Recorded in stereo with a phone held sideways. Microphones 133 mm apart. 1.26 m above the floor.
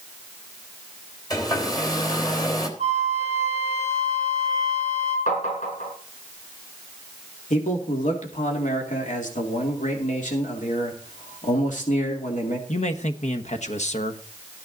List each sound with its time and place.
1.3 s a hair dryer: 30° left (ahead or behind), 3 m
2.8 s a flute: 65° left (ahead or behind), 10 m
5.3 s tapping: 70° left (ahead or behind), 5.5 m
7.5 s a man speaking: 70° left (ahead or behind), 2.5 m
12.7 s a man speaking: 60° left (ahead or behind), 1.1 m